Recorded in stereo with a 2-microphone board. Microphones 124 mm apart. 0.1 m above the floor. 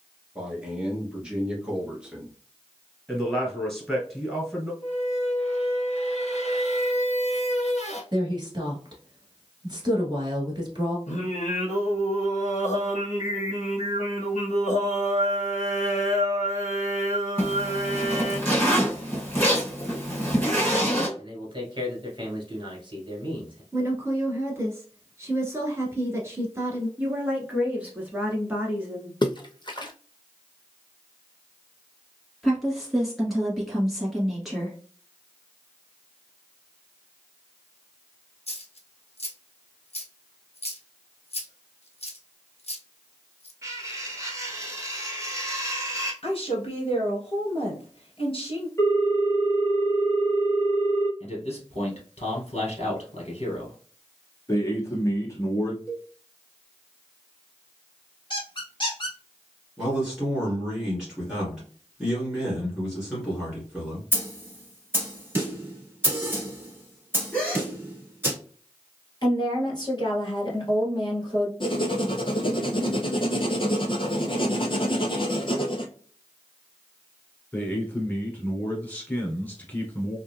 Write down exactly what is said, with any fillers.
by Anne Virginia Culbertson. In the latter respect, he offered no... There he stopped, and stood a while with his broad... They will take care that their families do not exceed their means. When Okoyo heard this, she was so happy that she thought him... You are like graves with rotting bodies and... Practice this until it becomes second nature. I shall be there a whole month, and she... And at this point, Tom flashed out like a hero. They ate the meat and wore it. While the storm raged without, the young man, who was a simple-hearted fellow, and there met Sir Galahad, an old man clothed... They ate the meat and wore the skins to keep them warm.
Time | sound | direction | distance
0.3 | a man speaking | 10° right (ahead or behind) | 1.6 m
3.1 | a man speaking | centre (ahead or behind) | 1.4 m
4.8 | a squeak | 60° left (ahead or behind) | 1.3 m
8.1 | a woman speaking | 35° right (ahead or behind) | 1.3 m
11.1 | singing | 70° left (ahead or behind) | 1.4 m
17.4 | a zipper | 15° left (ahead or behind) | 1.9 m
21.2 | a man speaking | 40° right (ahead or behind) | 1.5 m
23.7 | a woman speaking | 20° right (ahead or behind) | 1.3 m
27.0 | a woman speaking | 15° right (ahead or behind) | 1.2 m
29.2 | a splash | 40° left (ahead or behind) | 0.7 m
32.4 | a woman speaking | centre (ahead or behind) | 1.9 m
38.5 | a dropped coin | 60° left (ahead or behind) | 0.7 m
43.6 | cutlery clinking | 25° right (ahead or behind) | 1.1 m
46.2 | a woman speaking | 45° left (ahead or behind) | 2 m
48.8 | a ringtone | 25° left (ahead or behind) | 1.3 m
51.2 | a man speaking | 55° left (ahead or behind) | 1.8 m
54.5 | a man speaking | 25° left (ahead or behind) | 1.7 m
55.9 | a cowbell | 25° left (ahead or behind) | 1.5 m
58.3 | a squeak | 40° left (ahead or behind) | 1.5 m
59.8 | a man speaking | 5° right (ahead or behind) | 1.8 m
64.1 | a snare drum | 15° right (ahead or behind) | 1.3 m
67.3 | a gasp | 10° left (ahead or behind) | 1.9 m
69.2 | a woman speaking | 35° left (ahead or behind) | 1.9 m
71.6 | writing | 40° left (ahead or behind) | 0.6 m
77.5 | a man speaking | 15° left (ahead or behind) | 1.4 m